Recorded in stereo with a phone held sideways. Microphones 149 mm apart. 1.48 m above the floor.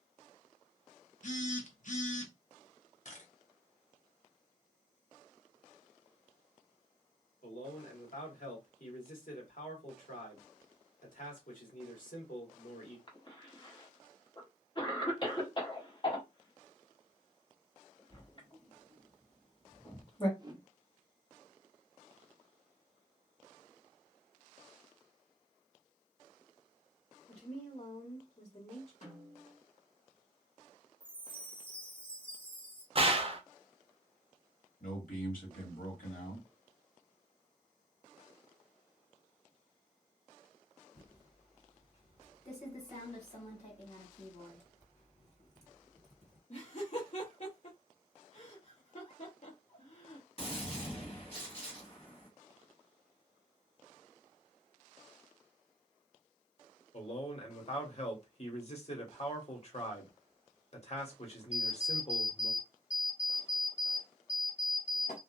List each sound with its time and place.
1.2 s a phone buzzing: 60° left (ahead or behind), 0.7 m
3.0 s a camera shutter: 55° left (ahead or behind), 0.9 m
7.4 s a man speaking: 65° left (ahead or behind), 1.4 m
13.1 s a cough: 35° left (ahead or behind), 1.1 m
18.1 s writing: 35° left (ahead or behind), 1.4 m
20.4 s a whoosh: 30° right (ahead or behind), 0.6 m
27.3 s a woman speaking: 45° left (ahead or behind), 1.4 m
29.0 s a snare drum: 55° left (ahead or behind), 1.7 m
31.0 s a chime: 10° left (ahead or behind), 0.9 m
33.0 s a gunshot: 40° right (ahead or behind), 0.5 m
34.8 s a man speaking: 75° left (ahead or behind), 1.6 m
40.9 s typing on a keyboard: 55° left (ahead or behind), 2 m
46.5 s laughter: 50° left (ahead or behind), 0.8 m
50.4 s a gunshot: 45° left (ahead or behind), 1.9 m
56.9 s a man speaking: 45° left (ahead or behind), 1.1 m
61.5 s an alarm clock: 55° left (ahead or behind), 1.1 m